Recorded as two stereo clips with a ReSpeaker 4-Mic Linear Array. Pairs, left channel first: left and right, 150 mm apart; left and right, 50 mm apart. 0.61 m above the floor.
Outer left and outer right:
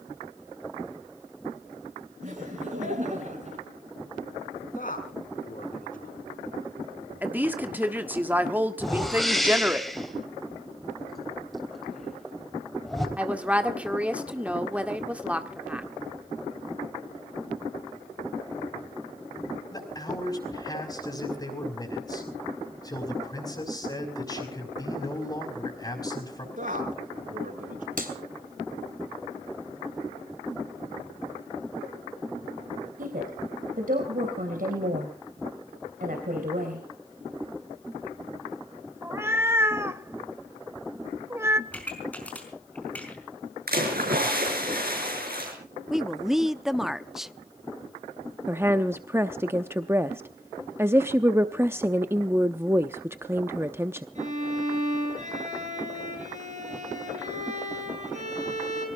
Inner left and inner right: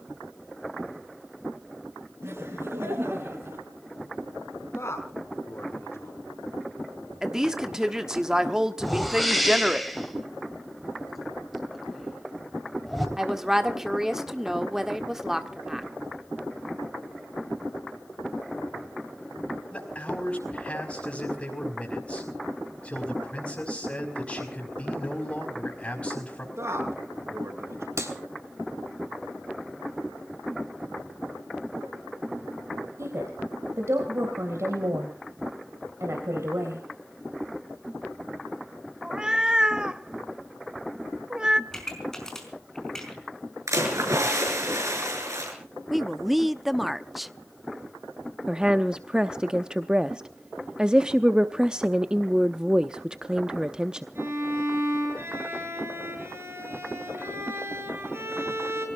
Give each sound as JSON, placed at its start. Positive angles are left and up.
{"t": 2.2, "sound": "laughter", "side_deg": -60, "distance_m": 6.0}
{"t": 4.8, "sound": "a man speaking", "side_deg": 65, "distance_m": 5.5}
{"t": 7.2, "sound": "a woman speaking", "side_deg": -10, "distance_m": 1.5}
{"t": 8.8, "sound": "a whoosh", "side_deg": 0, "distance_m": 3.0}
{"t": 13.2, "sound": "a woman speaking", "side_deg": -10, "distance_m": 1.6}
{"t": 19.7, "sound": "a man speaking", "side_deg": 30, "distance_m": 4.5}
{"t": 26.6, "sound": "a man speaking", "side_deg": -65, "distance_m": 7.5}
{"t": 28.0, "sound": "a clap", "side_deg": -70, "distance_m": 3.0}
{"t": 33.0, "sound": "a woman speaking", "side_deg": -70, "distance_m": 3.5}
{"t": 39.0, "sound": "a cat meowing", "side_deg": -15, "distance_m": 0.5}
{"t": 41.7, "sound": "a pop", "side_deg": 10, "distance_m": 4.5}
{"t": 43.7, "sound": "a splash", "side_deg": -90, "distance_m": 5.5}
{"t": 45.9, "sound": "a woman speaking", "side_deg": 0, "distance_m": 0.6}
{"t": 48.5, "sound": "a woman speaking", "side_deg": -15, "distance_m": 0.7}
{"t": 54.1, "sound": "a violin", "side_deg": -55, "distance_m": 7.0}